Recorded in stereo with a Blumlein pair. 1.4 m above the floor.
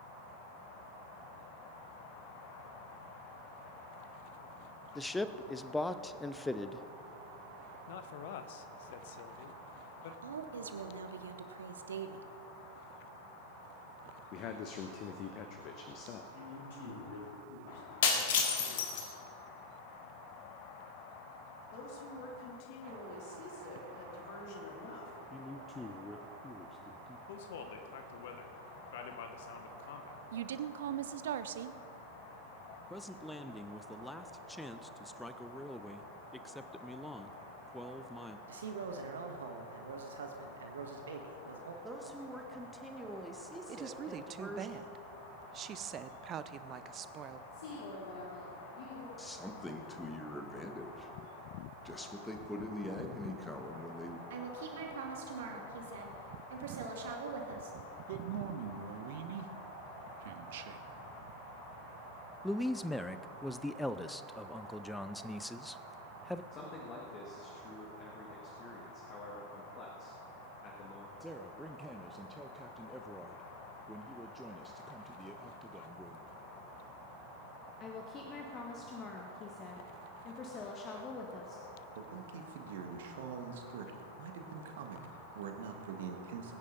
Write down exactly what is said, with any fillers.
The ship is bought and fitted. Not for us, said Sylvie, but all Israel now began to praise David. We had this from Timothy Petrovich himself. Those who were continually assisted had diversion enough. He knew too where the coolers could keep. Close hold, they tracked the weather, guided by the sound of the comet. You didn't call Missus Darcy? Crescent Landing was the last chance to strike a railway, except at Milan, twelve miles. To see Rose at her own home, and Rose's husband, and Rose's baby. Those who were continually seasick. It is really too bad, she said, pouting like a spoiled. Something to your advantage. Just what they put in the agony column when they... I will keep my promise tomorrow, he said, and Priscilla shall go with us. Good morning, Rowena. Handshake. Louise Merrick was the eldest of Uncle John's nieces. Have Something like this is true of every experience, however complex, at the moment. Sarah, bring candles and tell Captain Everard when he will join us to come to the octagon room. I will keep my promise tomorrow, he said, and Priscilla shall go with us. The bulky figure in shawl and skirt might have been comic were it not for the intense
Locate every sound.
5.0 s a man speaking: 5° left, 0.7 m
7.9 s a man speaking: 55° left, 0.9 m
10.2 s a woman speaking: 65° right, 0.9 m
14.3 s a man speaking: 35° left, 0.9 m
16.3 s a man speaking: 65° left, 6 m
18.0 s breaking glass: 55° left, 2.0 m
21.7 s a woman speaking: 50° left, 3.5 m
25.3 s a man speaking: 10° left, 0.8 m
27.3 s a man speaking: 55° left, 1.5 m
30.3 s a woman speaking: 60° right, 0.6 m
32.9 s a man speaking: straight ahead, 0.6 m
38.5 s a man speaking: 65° right, 1.2 m
41.8 s a woman speaking: 5° right, 1.4 m
43.7 s a woman speaking: 30° right, 0.6 m
47.5 s a woman speaking: 60° left, 3 m
49.2 s a man speaking: 5° left, 1.5 m
54.3 s a woman speaking: 55° right, 2.5 m
58.1 s a man speaking: 55° right, 1.0 m
62.4 s a man speaking: straight ahead, 0.5 m
66.5 s a man speaking: 35° left, 2 m
71.2 s a man speaking: 5° right, 0.7 m
77.8 s a woman speaking: 25° left, 1.5 m
82.0 s a man speaking: 55° right, 1.6 m